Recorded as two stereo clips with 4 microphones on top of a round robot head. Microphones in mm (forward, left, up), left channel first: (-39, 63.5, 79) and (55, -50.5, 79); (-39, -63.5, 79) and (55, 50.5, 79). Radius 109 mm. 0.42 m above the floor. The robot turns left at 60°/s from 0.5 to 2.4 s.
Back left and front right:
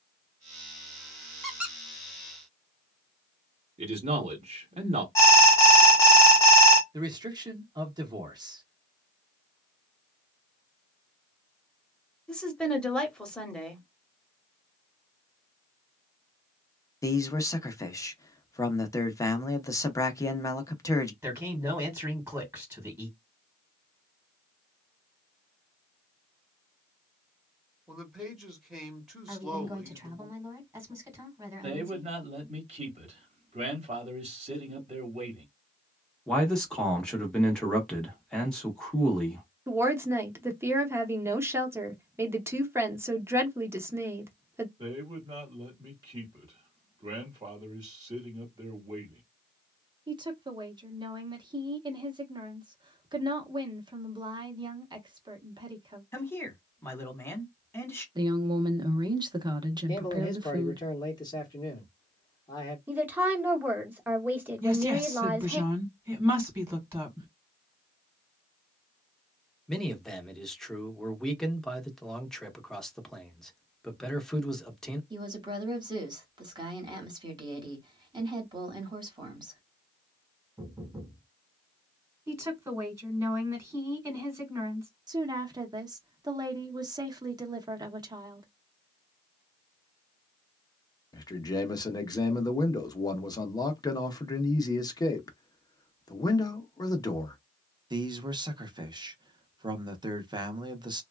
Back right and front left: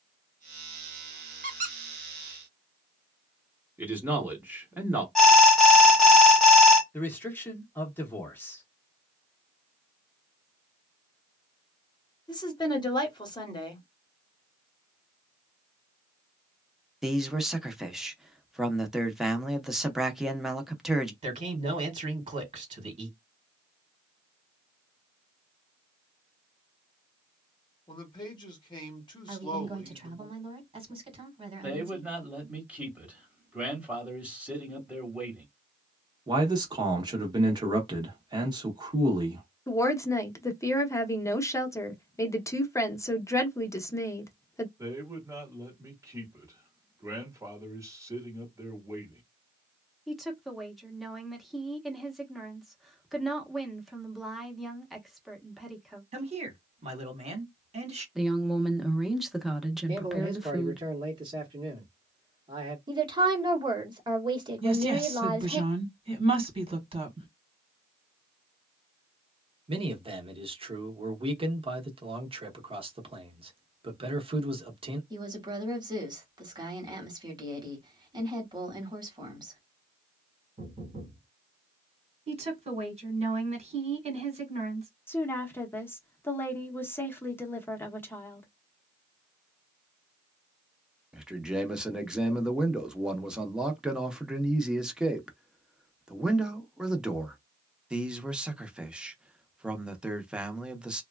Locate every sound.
1.4 s a squeak: 45° left, 1.1 m; by 1.8 s 25° left, 1.1 m
3.8 s a man speaking: 25° right, 1.0 m
5.2 s an alarm: 150° left, 1.8 m
6.9 s a man speaking: 70° right, 0.9 m
12.3 s a woman speaking: 150° right, 1.3 m
17.0 s a man speaking: 135° left, 0.8 m
21.2 s a man speaking: 15° left, 1.9 m
27.9 s a man speaking: 140° right, 1.1 m
29.3 s a woman speaking: 15° left, 1.8 m
31.6 s a man speaking: 30° right, 1.4 m
36.3 s a man speaking: 50° left, 1.0 m
39.7 s a woman speaking: 95° right, 0.9 m
44.8 s a man speaking: 5° right, 1.4 m
50.1 s a woman speaking: 40° right, 1.1 m
56.1 s a man speaking: 60° left, 1.4 m
58.1 s a woman speaking: 35° right, 0.9 m
59.9 s a man speaking: 85° left, 1.2 m
62.9 s a woman speaking: 20° left, 1.4 m
64.6 s a woman speaking: 20° left, 1.9 m
69.7 s a man speaking: 45° left, 1.0 m
75.1 s a woman speaking: straight ahead, 1.4 m
80.6 s knocking: 25° left, 1.5 m
82.3 s a woman speaking: 20° left, 1.8 m
85.1 s a woman speaking: 70° right, 0.8 m
91.1 s a man speaking: 130° left, 0.8 m
97.9 s a man speaking: 30° right, 0.8 m